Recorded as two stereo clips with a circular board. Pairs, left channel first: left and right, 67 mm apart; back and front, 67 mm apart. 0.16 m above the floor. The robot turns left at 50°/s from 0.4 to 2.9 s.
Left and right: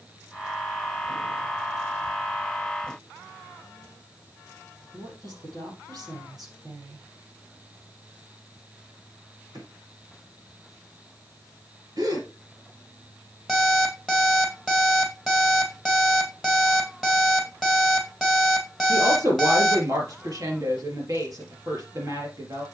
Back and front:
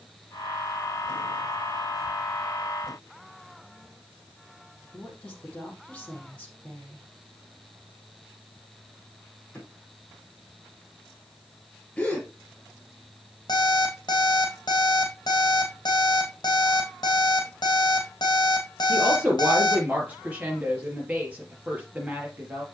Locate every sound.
4.9 s a woman speaking: 105° right, 6 m
9.5 s a drawer: 105° right, 5 m
12.0 s a gasp: 105° right, 4 m
13.5 s an alarm clock: straight behind, 2.5 m
18.9 s a woman speaking: 65° right, 4 m